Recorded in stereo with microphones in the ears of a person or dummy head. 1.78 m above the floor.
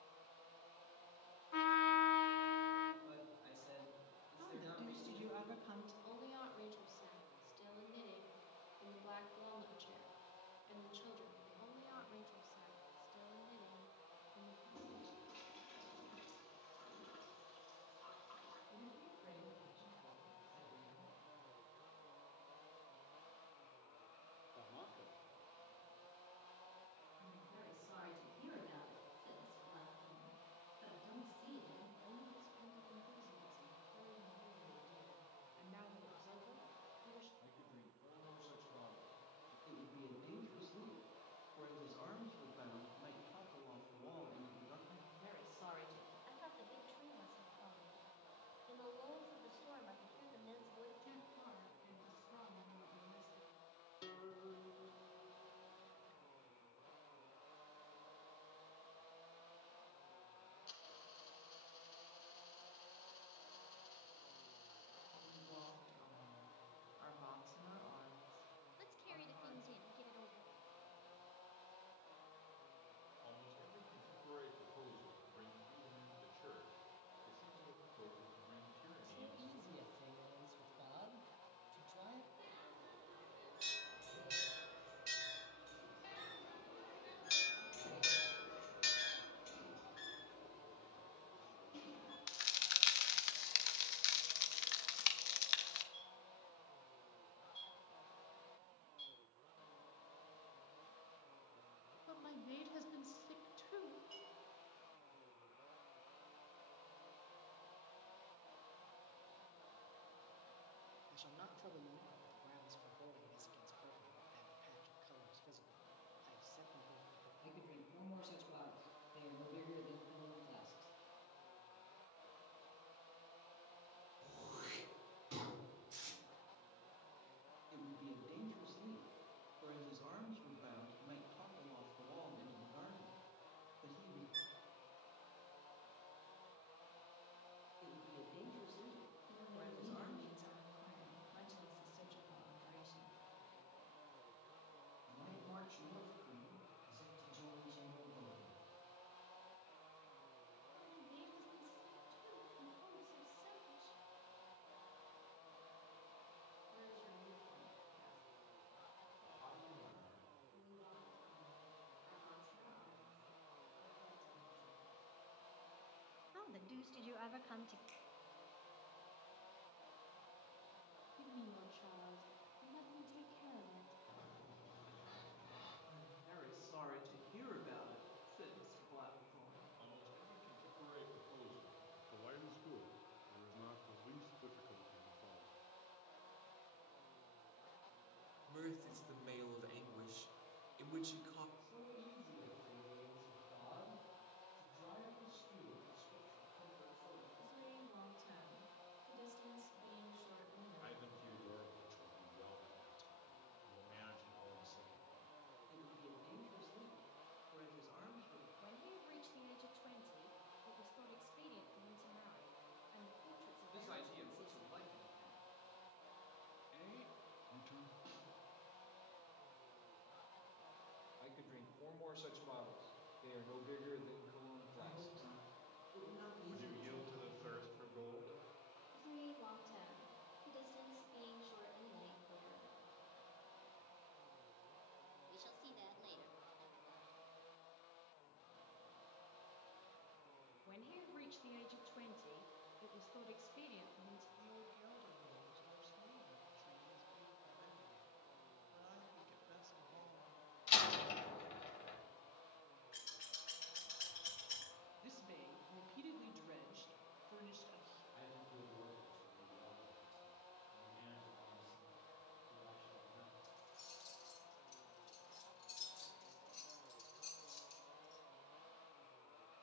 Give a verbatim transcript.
But I said, "Is How there not did, did reason you ever come to Only Aunt Rachel sat, still and knitting, in the black walnut chair, and the children, and only Aunt Rachel sat, still and knitting, in the Will you be afraid of the people?" said Rita. "Tamako." "I am very sorry to hear about it," said Mister Blackthorne, "but I don't see them." Only his pent-up enthusiasm hurried him over the deer, and now that it was over, he wished "I could drink no more such water." It would be a dangerous leap, for as his arms were bound, he might topple off the wall into the dark. "I am very sorry to hear." "I thought the big tree must have fallen." In the lulls of the storm, I could hear the men's voices. Ted Clark and Pastrana were arrested. We walked on, our box in our arms. Let's carry the things in and get it over with. Almost every contemporary proposal to bring freedom into the church is simply a proposal to bring tyranny Too into easy a thing it is with God. To try it. But my maid has been sick too. I shall not trouble you now with the grounds for holding this against Burton and the patch of colors visible. I have set them both before. I could drink no more such bottles. They are no bigger than cologne flasks. It would be a dangerous leap, for as his arms were bound, he might topple off the wall into the garden. But he was... It would be a dangerous leap. You know, New Zealand means I'm cramped. Lentulus is such a good operation. I might march north, Colonel. Ezettijoy Chemogori. But my maid has been sick too, and oh, so selfish. Where is your maid from, Cass? Habimanar. And we walked on, our box in our arms, our hearts racing. How the deuce did you ever come to... Give me your child, and let me take care of it. "I am very sorry to hear about it," said Mister Blackthorne. Almost every contemporary proposal. If the light is good, there is not the least difficulty in following it. Mirth is the male of anguish, in which it caught... So easy a thing it is with God, to dry up the stew with the scripture comfort foes. Three long ten, the distance being short in the middle. I have a Theodora which will be well by that time, and will manage it all himself. It would be a dangerous leap, for as his arms were... When he had reached the age of twenty, it was thought expedient for him to marry, and the portraits of... This idea puts some life into him. Eh? Return. I could drink four more such bottles. They are no bigger than cologne flasks. I hope not. It would not be easy. Would you yield to the thirst for gold? Three long ten, the distance being short and the night clear. We shall see that later, he replied. When he had reached the age of twenty, it was thought expedient for him to... The old guelder rose or smooth neck tree is beautiful anyway, but I think it best of all. This bay, repeatedly dredged, furnished a... I have a Theodora which will be well by that time, and will manage it all himself, so I shall not...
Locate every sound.
1.5 s a trumpet: 65° left (ahead or behind), 0.6 m
3.0 s a man speaking: 15° right (ahead or behind), 3.5 m
4.4 s a woman speaking: 25° right (ahead or behind), 0.9 m
6.0 s a woman speaking: 65° left (ahead or behind), 1.6 m
11.6 s a woman speaking: 60° left (ahead or behind), 0.8 m
14.7 s a toilet flushing: 5° left (ahead or behind), 2.0 m
18.7 s a man speaking: 15° right (ahead or behind), 2.0 m
24.6 s a man speaking: 20° left (ahead or behind), 0.6 m
27.2 s a woman speaking: 65° right (ahead or behind), 3 m
32.0 s a woman speaking: 15° right (ahead or behind), 0.9 m
37.4 s a man speaking: 80° left, 1.1 m
39.7 s a woman speaking: 20° left (ahead or behind), 1.4 m
44.9 s a woman speaking: 35° left (ahead or behind), 1.0 m
46.3 s a woman speaking: 5° left (ahead or behind), 1.0 m
51.0 s a woman speaking: 65° left (ahead or behind), 3.5 m
54.0 s a guitar: 25° left (ahead or behind), 0.7 m
60.7 s a dropped coin: 30° left (ahead or behind), 1.9 m
65.1 s a woman speaking: 70° left (ahead or behind), 1.2 m
68.8 s a woman speaking: 50° left (ahead or behind), 0.5 m
73.2 s a man speaking: 55° left (ahead or behind), 1.7 m
79.0 s a man speaking: 40° right (ahead or behind), 0.6 m
82.4 s a bell: 45° right (ahead or behind), 2 m
86.0 s a bell: 55° left (ahead or behind), 1.6 m
92.3 s a crack: 55° left (ahead or behind), 0.6 m
95.9 s a clink: 35° left (ahead or behind), 4 m
102.1 s a woman speaking: 70° left (ahead or behind), 0.7 m
104.1 s a clink: 5° right (ahead or behind), 3 m
111.1 s a man speaking: 55° right (ahead or behind), 0.6 m
117.4 s a man speaking: 50° left (ahead or behind), 2.5 m
124.2 s throat clearing: 35° right (ahead or behind), 3 m
125.9 s tape being pulled: 45° right (ahead or behind), 3 m
127.7 s a woman speaking: 30° right (ahead or behind), 1.3 m
134.3 s a violin: 35° right (ahead or behind), 0.6 m
137.8 s a woman speaking: 10° left (ahead or behind), 1.9 m
139.3 s a woman speaking: 80° left, 2 m
145.1 s a man speaking: 25° right (ahead or behind), 2 m
150.7 s a woman speaking: 40° right (ahead or behind), 1.2 m
156.7 s a woman speaking: 25° right (ahead or behind), 2 m
159.2 s a man speaking: 45° left (ahead or behind), 4.5 m
160.5 s a woman speaking: 50° right (ahead or behind), 3 m
166.3 s a woman speaking: 5° right (ahead or behind), 0.5 m
167.9 s a finger snap: 75° right (ahead or behind), 2 m
171.2 s a woman speaking: 55° left (ahead or behind), 0.9 m
174.1 s a sliding door: 30° left (ahead or behind), 1.2 m
175.9 s a woman speaking: 55° left (ahead or behind), 2 m
179.8 s a man speaking: 35° right (ahead or behind), 1.2 m
182.0 s a man speaking: 45° left (ahead or behind), 0.6 m
188.5 s a man speaking: 80° right, 0.9 m
191.6 s a man speaking: 15° left (ahead or behind), 3 m
197.4 s a woman speaking: 60° right (ahead or behind), 1.5 m
200.8 s a man speaking: 75° left (ahead or behind), 1.7 m
205.7 s a woman speaking: centre (ahead or behind), 1.6 m
208.6 s a man speaking: 30° left (ahead or behind), 1.0 m
213.7 s a man speaking: 10° right (ahead or behind), 1.6 m
216.7 s a man speaking: 65° left (ahead or behind), 0.7 m
218.1 s a snare drum: 25° right (ahead or behind), 1.5 m
221.2 s a man speaking: 20° left (ahead or behind), 0.8 m
224.8 s a woman speaking: 30° right (ahead or behind), 4.5 m
226.5 s a man speaking: 15° right (ahead or behind), 1.6 m
228.9 s a woman speaking: 45° left (ahead or behind), 1.1 m
235.3 s a woman speaking: 50° right (ahead or behind), 0.6 m
240.7 s a man speaking: 35° left (ahead or behind), 0.8 m
244.4 s a woman speaking: 60° right (ahead or behind), 0.8 m
250.7 s a door slam: 35° left (ahead or behind), 1.4 m
252.9 s scissors: 40° left (ahead or behind), 1.6 m
255.0 s a woman speaking: 45° right (ahead or behind), 0.5 m
258.1 s a man speaking: 30° left (ahead or behind), 2.5 m
263.4 s keys jangling: 70° left (ahead or behind), 2.5 m